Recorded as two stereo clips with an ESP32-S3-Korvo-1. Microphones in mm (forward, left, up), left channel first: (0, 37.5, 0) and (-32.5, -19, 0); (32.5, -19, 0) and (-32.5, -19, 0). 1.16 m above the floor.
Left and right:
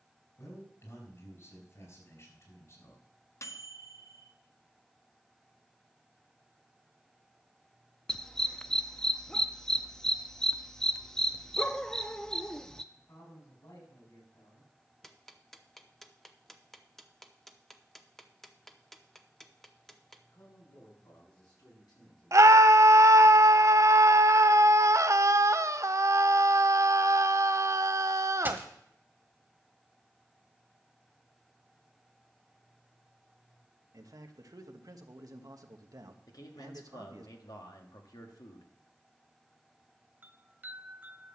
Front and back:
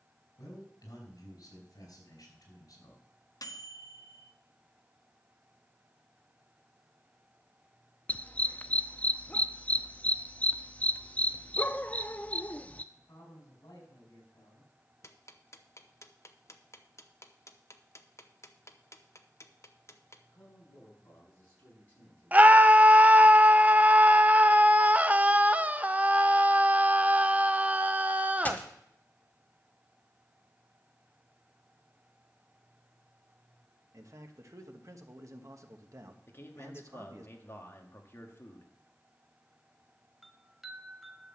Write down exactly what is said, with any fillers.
Well, Gunn views the fascination to himself. Problems of life, my dear fellow. Common goldbug is a sturdy tint. In fact, the truth of the principle is impossible to doubt. The Caveman's Club made law and procured food.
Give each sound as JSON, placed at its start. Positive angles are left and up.
{"t": 0.4, "sound": "a man speaking", "azimuth_deg": 20, "distance_m": 4.5}
{"t": 3.4, "sound": "a microwave", "azimuth_deg": 20, "distance_m": 0.7}
{"t": 8.1, "sound": "a dog barking", "azimuth_deg": 0, "distance_m": 0.5}
{"t": 12.9, "sound": "a man speaking", "azimuth_deg": 30, "distance_m": 7.0}
{"t": 15.0, "sound": "ticking", "azimuth_deg": -25, "distance_m": 0.8}
{"t": 20.3, "sound": "a man speaking", "azimuth_deg": 60, "distance_m": 7.5}
{"t": 22.3, "sound": "a scream", "azimuth_deg": -120, "distance_m": 0.7}
{"t": 28.4, "sound": "a dropped coin", "azimuth_deg": -60, "distance_m": 1.6}
{"t": 33.9, "sound": "a man speaking", "azimuth_deg": -145, "distance_m": 1.2}
{"t": 36.3, "sound": "a man speaking", "azimuth_deg": 50, "distance_m": 1.6}
{"t": 40.2, "sound": "a chime", "azimuth_deg": -100, "distance_m": 1.0}